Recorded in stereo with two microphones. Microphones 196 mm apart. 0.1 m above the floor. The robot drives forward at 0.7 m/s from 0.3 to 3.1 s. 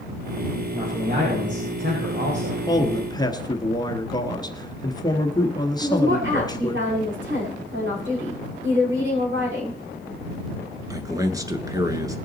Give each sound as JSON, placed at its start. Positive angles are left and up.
{"t": 0.7, "sound": "a man speaking", "side_deg": -65, "distance_m": 5.0}
{"t": 2.7, "sound": "a man speaking", "side_deg": 20, "distance_m": 1.1}
{"t": 5.8, "sound": "a woman speaking", "side_deg": -75, "distance_m": 7.0}
{"t": 10.9, "sound": "a man speaking", "side_deg": -15, "distance_m": 1.2}